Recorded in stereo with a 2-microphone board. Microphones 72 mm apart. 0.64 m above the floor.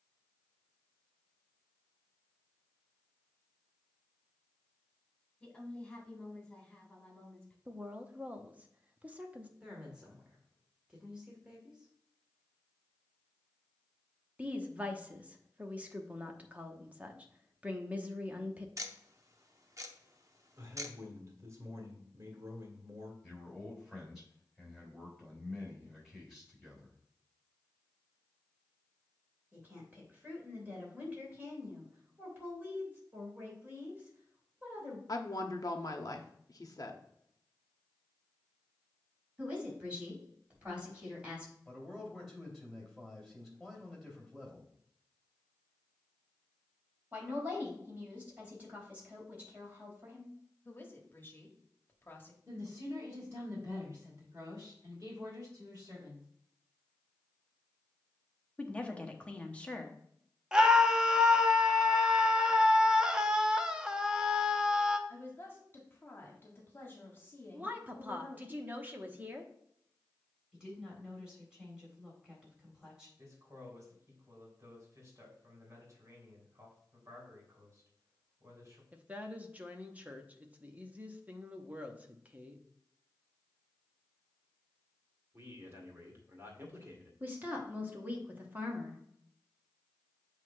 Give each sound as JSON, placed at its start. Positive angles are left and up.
{"t": 5.4, "sound": "a woman speaking", "side_deg": 10, "distance_m": 3.0}
{"t": 7.7, "sound": "a woman speaking", "side_deg": -20, "distance_m": 0.7}
{"t": 9.6, "sound": "a woman speaking", "side_deg": -10, "distance_m": 1.5}
{"t": 14.4, "sound": "a woman speaking", "side_deg": -20, "distance_m": 0.9}
{"t": 18.8, "sound": "ticking", "side_deg": -45, "distance_m": 0.7}
{"t": 20.6, "sound": "a man speaking", "side_deg": -45, "distance_m": 2.0}
{"t": 23.2, "sound": "a man speaking", "side_deg": -5, "distance_m": 4.0}
{"t": 29.5, "sound": "a woman speaking", "side_deg": -25, "distance_m": 3.0}
{"t": 35.1, "sound": "a woman speaking", "side_deg": 55, "distance_m": 0.9}
{"t": 39.4, "sound": "a woman speaking", "side_deg": -15, "distance_m": 4.0}
{"t": 41.6, "sound": "a man speaking", "side_deg": 0, "distance_m": 3.0}
{"t": 47.1, "sound": "a woman speaking", "side_deg": -20, "distance_m": 3.5}
{"t": 50.6, "sound": "a woman speaking", "side_deg": 30, "distance_m": 1.4}
{"t": 52.5, "sound": "a woman speaking", "side_deg": -35, "distance_m": 2.5}
{"t": 58.6, "sound": "a woman speaking", "side_deg": 15, "distance_m": 0.9}
{"t": 60.5, "sound": "a scream", "side_deg": -10, "distance_m": 0.6}
{"t": 65.1, "sound": "a woman speaking", "side_deg": 30, "distance_m": 1.5}
{"t": 67.5, "sound": "a woman speaking", "side_deg": -25, "distance_m": 1.0}
{"t": 70.5, "sound": "a woman speaking", "side_deg": -10, "distance_m": 3.5}
{"t": 73.2, "sound": "a man speaking", "side_deg": -40, "distance_m": 3.0}
{"t": 78.9, "sound": "a woman speaking", "side_deg": -20, "distance_m": 0.7}
{"t": 85.3, "sound": "a man speaking", "side_deg": -35, "distance_m": 1.9}
{"t": 87.2, "sound": "a woman speaking", "side_deg": -25, "distance_m": 1.3}